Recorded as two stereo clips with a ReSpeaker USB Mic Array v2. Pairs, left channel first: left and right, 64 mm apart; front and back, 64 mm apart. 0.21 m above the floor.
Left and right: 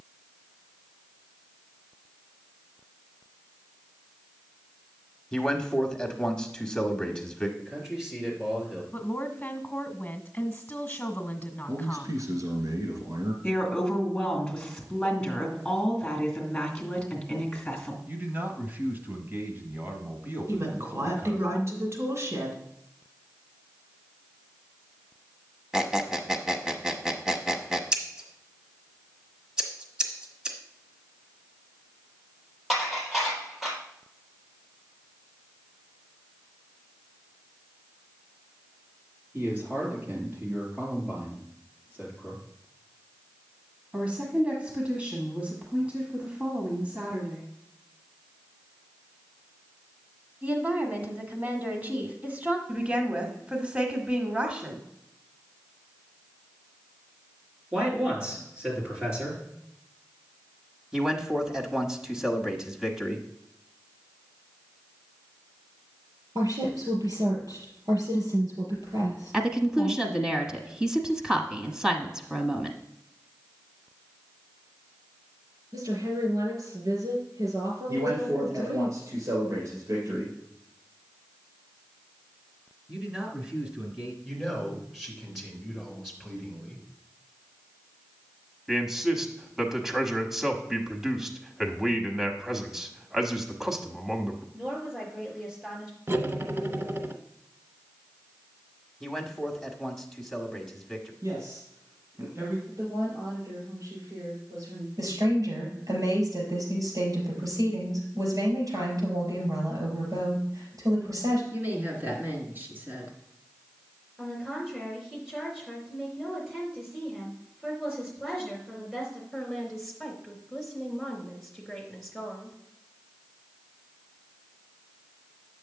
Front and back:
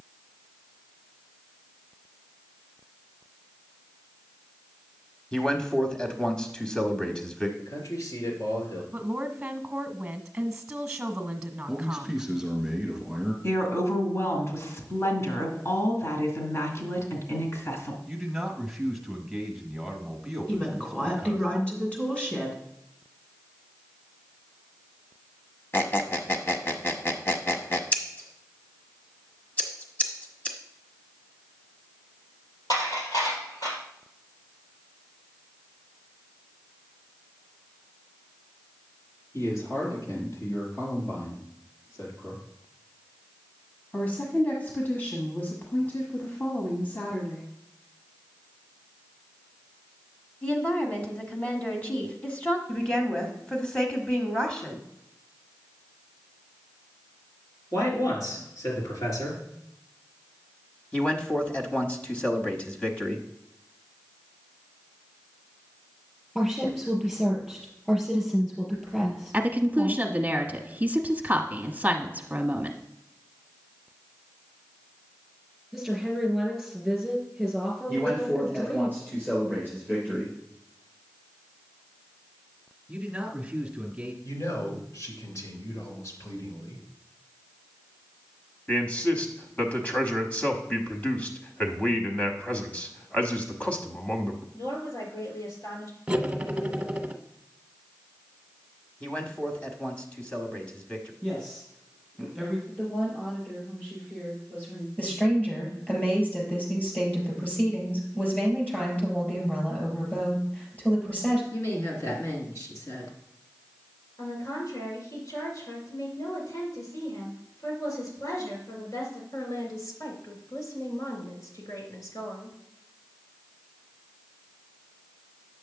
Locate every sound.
5.3 s a man speaking: 45° left, 1.0 m
7.6 s a man speaking: 5° right, 3 m
8.9 s a woman speaking: 120° left, 1.4 m
11.7 s a man speaking: 90° right, 2.5 m
13.4 s a woman speaking: 15° left, 2.5 m
18.1 s a man speaking: 90° right, 1.4 m
20.5 s a woman speaking: 65° right, 2.5 m
25.7 s a squeak: 15° right, 0.8 m
27.9 s scissors: 30° right, 1.3 m
32.7 s dishes clattering: straight ahead, 3 m
39.3 s a man speaking: 30° right, 4.5 m
43.9 s a woman speaking: 35° right, 1.4 m
50.4 s a woman speaking: 45° right, 1.5 m
52.7 s a woman speaking: 55° right, 1.1 m
57.7 s a man speaking: 15° right, 4 m
60.9 s a man speaking: 25° right, 1.1 m
66.3 s a woman speaking: 85° right, 4.5 m
69.3 s a woman speaking: 155° right, 1.0 m
75.7 s a woman speaking: 85° right, 4 m
77.9 s a man speaking: 65° right, 3 m
82.9 s a man speaking: 130° right, 1.7 m
84.2 s a man speaking: straight ahead, 3 m
88.7 s a man speaking: 10° right, 1.0 m
94.5 s a woman speaking: 10° right, 3.5 m
96.1 s cutlery clinking: 115° right, 0.7 m
99.0 s a man speaking: 20° left, 1.3 m
101.2 s a man speaking: 80° right, 2 m
102.7 s a woman speaking: 55° right, 4.5 m
105.0 s a woman speaking: 70° right, 4.5 m
111.5 s a woman speaking: 35° right, 2.5 m
114.2 s a woman speaking: 5° right, 5 m
119.3 s a woman speaking: 5° left, 3 m